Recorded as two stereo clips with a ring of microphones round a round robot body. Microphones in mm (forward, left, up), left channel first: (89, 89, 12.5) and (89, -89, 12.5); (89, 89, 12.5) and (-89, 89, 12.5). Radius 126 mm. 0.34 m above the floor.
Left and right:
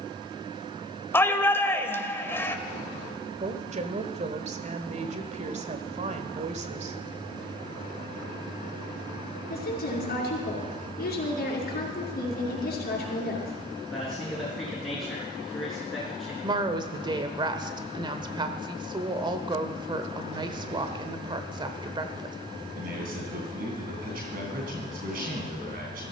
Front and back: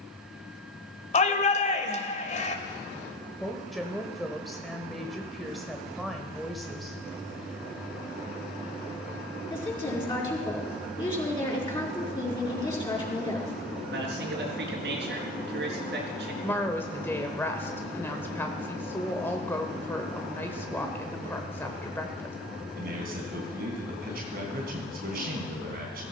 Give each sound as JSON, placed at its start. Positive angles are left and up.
{"t": 1.1, "sound": "a shout", "azimuth_deg": 20, "distance_m": 1.7}
{"t": 3.4, "sound": "a woman speaking", "azimuth_deg": -90, "distance_m": 1.2}
{"t": 9.5, "sound": "a woman speaking", "azimuth_deg": 60, "distance_m": 5.0}
{"t": 13.9, "sound": "a man speaking", "azimuth_deg": 180, "distance_m": 4.0}
{"t": 16.4, "sound": "a woman speaking", "azimuth_deg": -65, "distance_m": 1.2}
{"t": 22.8, "sound": "a man speaking", "azimuth_deg": -135, "distance_m": 3.0}